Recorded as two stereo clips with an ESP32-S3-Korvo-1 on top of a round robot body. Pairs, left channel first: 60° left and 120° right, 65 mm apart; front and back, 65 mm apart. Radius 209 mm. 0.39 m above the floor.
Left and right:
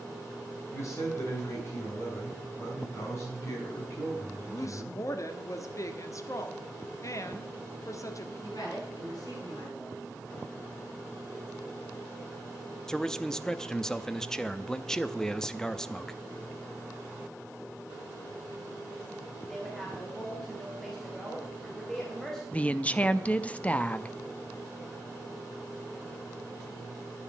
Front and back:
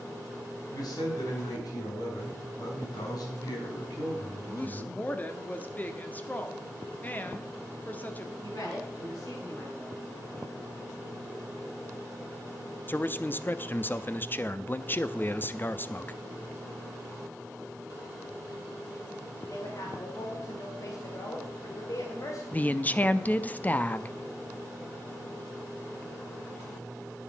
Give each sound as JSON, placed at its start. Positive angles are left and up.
{"t": 0.7, "sound": "a man speaking", "azimuth_deg": 15, "distance_m": 5.5}
{"t": 4.5, "sound": "a woman speaking", "azimuth_deg": 60, "distance_m": 1.5}
{"t": 8.4, "sound": "a woman speaking", "azimuth_deg": 35, "distance_m": 6.0}
{"t": 12.9, "sound": "a man speaking", "azimuth_deg": -10, "distance_m": 0.8}
{"t": 19.5, "sound": "a woman speaking", "azimuth_deg": -25, "distance_m": 2.5}
{"t": 22.5, "sound": "a woman speaking", "azimuth_deg": 20, "distance_m": 0.8}